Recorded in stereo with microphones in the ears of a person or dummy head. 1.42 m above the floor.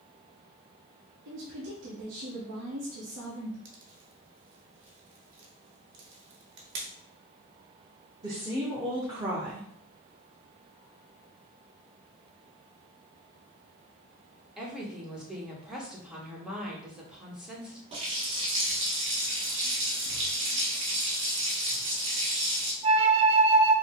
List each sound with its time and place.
1.2 s a woman speaking: 70° right (ahead or behind), 1.0 m
3.6 s a pop: 65° right (ahead or behind), 1.2 m
8.2 s a woman speaking: 15° right (ahead or behind), 0.9 m
14.6 s a woman speaking: centre (ahead or behind), 1.3 m
17.9 s a running tap: 35° right (ahead or behind), 0.9 m
22.8 s a flute: 30° right (ahead or behind), 0.6 m